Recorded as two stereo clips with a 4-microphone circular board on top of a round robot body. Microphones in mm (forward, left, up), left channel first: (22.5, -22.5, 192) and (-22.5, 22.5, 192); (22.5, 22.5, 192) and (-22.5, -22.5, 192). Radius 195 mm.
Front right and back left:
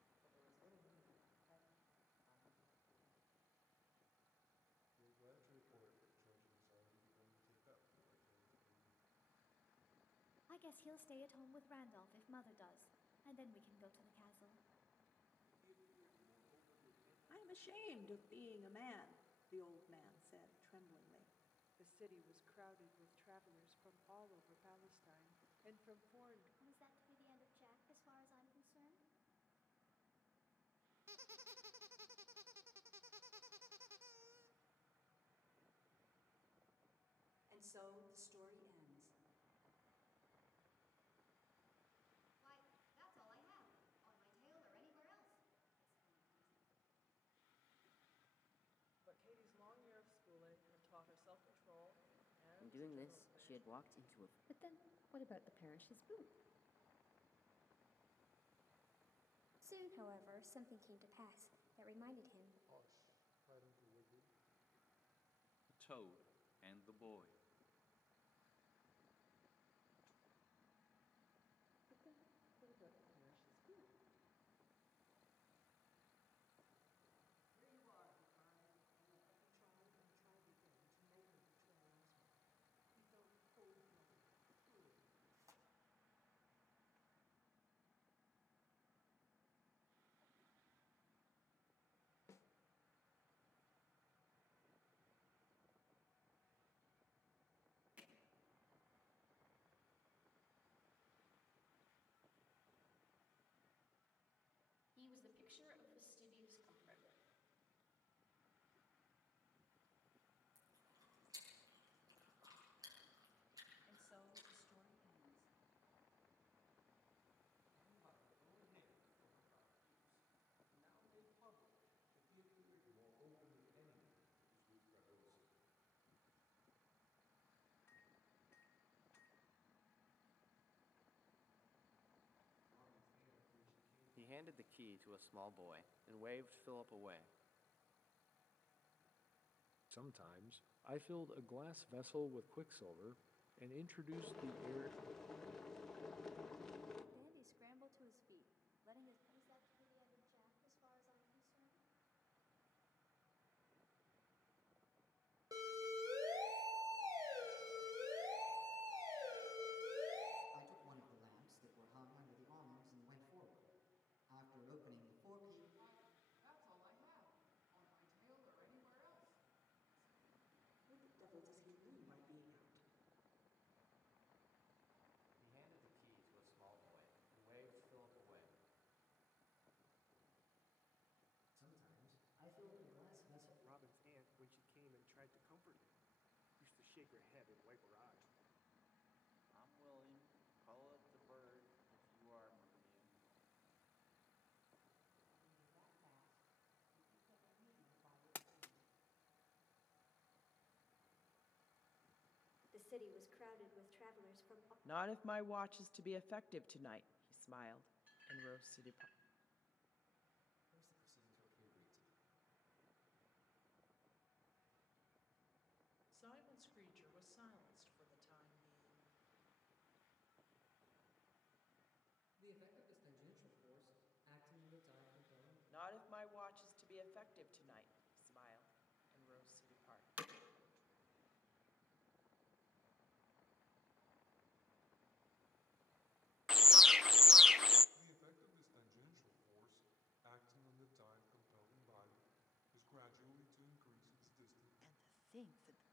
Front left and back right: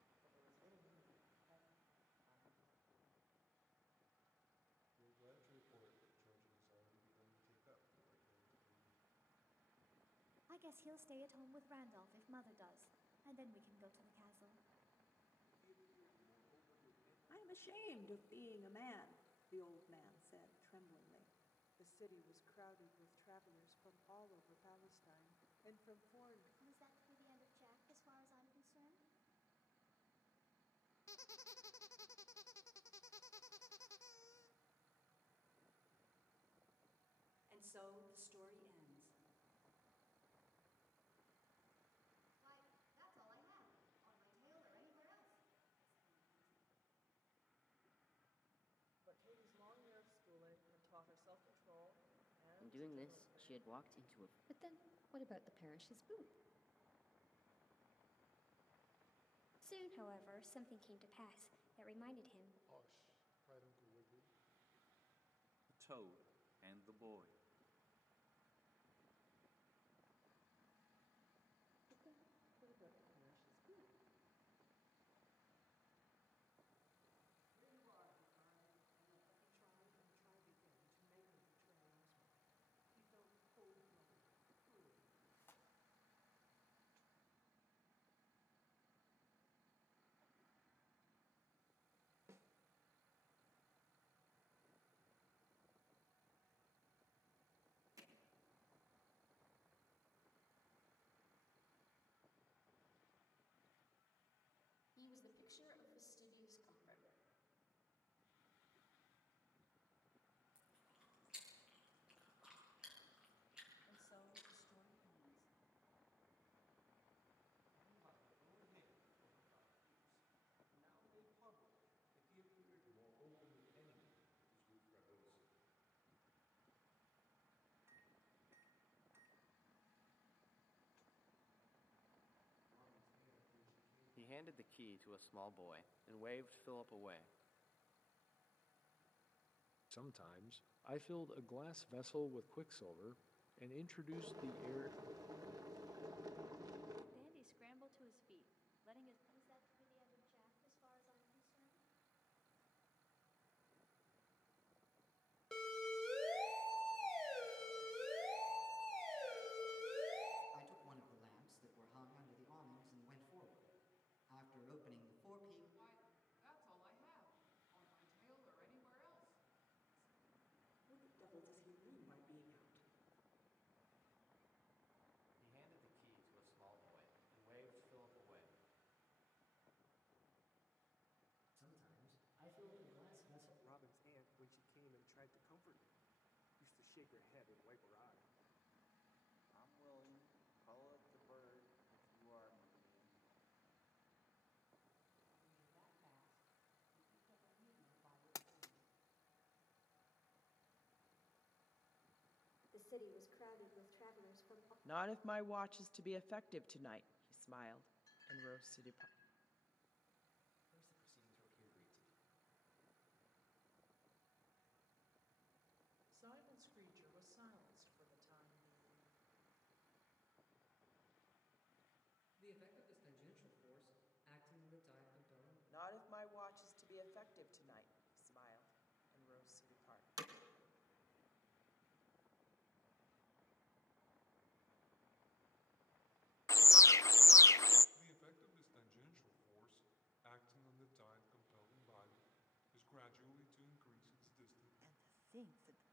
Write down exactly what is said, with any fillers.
We're glad to report that George has already begun to take that forward. I guess he'll stay at home with Randolph if Mother does, and then we can go to the castle. I am ashamed of being a man, the old man said tremblingly. The city was crowded with travelers from all over Palestine and from foreign... Was that to be the end of Jack, as far as I'm concerned? And so the story ends. Why, that's all I have, on my tail or anywhere else. But Katie's long year of schooling had taught her self-control and... In doing this, she had walked into a... But then, what about the parish's booth? Soon, however, something came to pass that reminded him... Hush, cried Uncle Wiggily. The toad and the boy. But then, what about the parish's booth? Here you are, he cried, and he tried and tried again to make her betray answer. He felt cold-blooded, cruel. He was the picture of fastidious comfort. And so the story ends. Now made public, the theater is more openly enemy to Radosa. He handed the key to a small boy and waved Philip away. Sometimes I filled a glass vessel with quicksilver and introduced the air... Bandy scrambled to his feet, letting his... Is that the end of Jack, as far as I'm concerned? I took one of the lamps that were hung under the awnings and went forward. After opening the four P... That's all I have, on my tail or anywhere else. What the devil does he mean by being out? He handed the key to a small boy and waved Philip away. Sometimes I filled a glass vessel. Robin's aunt, when she came and tried to comfort me, used to shake her head and wipe her eye. I'm willing. Call it the bird if you are Maria. The city was crowded with travelers from... Not if my watch is to be effective tonight, he smiled, and rose to depart. Where's the procedure he agreed to? Simon Screecher was silenced for the time being. The effect of this tangential force acting in the diagonal bone. Not if my watch is to be effective tonight, he smiled, and rose to depart. The effect of this tangential force acting on the time-compelling body is gradually to increase its distance. And to think that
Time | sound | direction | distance
0.2 | a man speaking | 140° right | 4 m
5.0 | a man speaking | straight behind | 3.5 m
10.5 | a woman speaking | 100° right | 1.7 m
15.5 | a man speaking | 95° left | 5.5 m
17.3 | a woman speaking | 25° left | 1.7 m
21.8 | a woman speaking | 65° left | 1.6 m
26.6 | a woman speaking | 165° right | 2.5 m
31.1 | a squeak | 85° left | 0.8 m
37.5 | a woman speaking | 170° left | 3.5 m
42.4 | a woman speaking | 140° right | 8.5 m
49.0 | a woman speaking | 150° right | 2.5 m
52.6 | a man speaking | 20° right | 0.9 m
54.5 | a woman speaking | 40° right | 1.2 m
59.6 | a woman speaking | 125° left | 1.8 m
62.7 | a man speaking | 140° left | 2.5 m
65.7 | a man speaking | 110° right | 1.2 m
71.9 | a woman speaking | 155° right | 2.5 m
77.5 | a man speaking | 115° right | 7.5 m
79.4 | a woman speaking | 175° left | 3.5 m
85.3 | tearing paper | 105° left | 4 m
92.3 | a snare drum | 90° right | 1.0 m
98.0 | hammering | 155° right | 4 m
105.0 | a woman speaking | 65° left | 4.5 m
110.5 | chewing | 150° left | 9.5 m
113.8 | a woman speaking | 50° left | 3.5 m
117.8 | a man speaking | 165° right | 5 m
122.2 | a man speaking | 120° left | 9.5 m
127.9 | a microwave | 95° right | 2.5 m
132.7 | a man speaking | 150° right | 9 m
134.2 | a man speaking | 95° left | 0.8 m
139.9 | a man speaking | 105° left | 0.7 m
144.1 | boiling | 130° right | 2 m
147.1 | a woman speaking | 150° left | 1.6 m
149.3 | a woman speaking | 155° left | 4 m
155.5 | a siren | 130° left | 3.5 m
160.5 | a man speaking | 140° left | 5 m
165.8 | a woman speaking | 135° left | 7.5 m
170.9 | a woman speaking | 110° left | 7 m
175.4 | a man speaking | 175° left | 4.5 m
181.6 | a man speaking | 175° left | 7 m
183.6 | a man speaking | 75° left | 1.7 m
189.5 | a man speaking | 60° left | 2.5 m
195.3 | a woman speaking | 160° left | 4 m
198.3 | crumpling | 15° left | 0.5 m
202.7 | a woman speaking | 45° left | 2.5 m
204.8 | a woman speaking | 5° right | 0.7 m
208.1 | a clink | 70° left | 4 m
210.7 | a man speaking | 120° left | 5 m
216.1 | a woman speaking | 130° right | 3.5 m
222.4 | a man speaking | 130° left | 9.5 m
225.7 | a woman speaking | 25° left | 1.9 m
230.2 | hammering | 160° right | 2 m
236.5 | an alarm | 55° left | 0.6 m
237.9 | a man speaking | 125° left | 3.5 m
244.8 | a woman speaking | 140° right | 0.9 m